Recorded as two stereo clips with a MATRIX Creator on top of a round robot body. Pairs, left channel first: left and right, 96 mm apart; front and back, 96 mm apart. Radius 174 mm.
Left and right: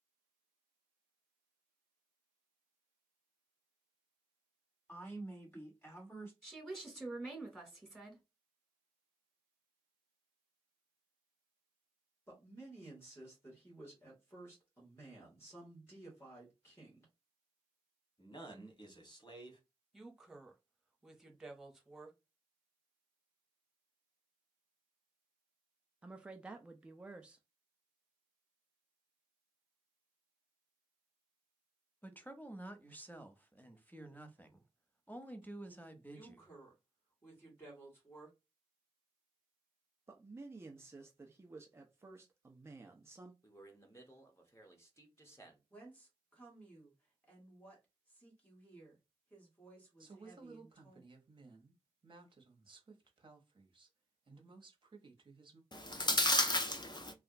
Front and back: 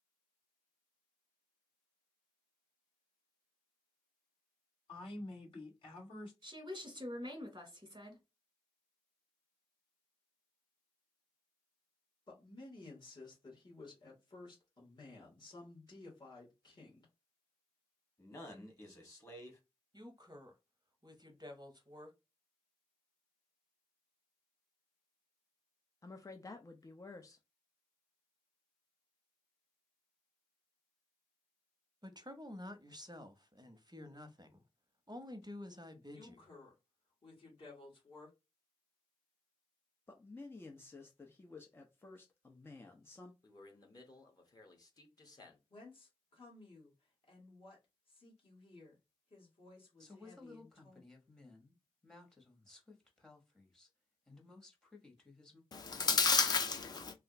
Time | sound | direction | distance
4.9 | a woman speaking | 20° left | 2.5 m
6.4 | a woman speaking | 175° left | 1.1 m
12.3 | a man speaking | 30° left | 2.0 m
18.2 | a man speaking | 55° left | 1.7 m
19.9 | a woman speaking | 175° right | 1.0 m
26.0 | a woman speaking | 20° right | 0.7 m
32.0 | a woman speaking | 155° left | 0.8 m
36.1 | a woman speaking | 20° left | 2 m
40.1 | a man speaking | 50° right | 0.8 m
43.4 | a man speaking | 35° left | 1.3 m
45.7 | a woman speaking | 15° left | 1.7 m
50.0 | a woman speaking | 85° right | 1.2 m
55.7 | chewing | 45° left | 0.5 m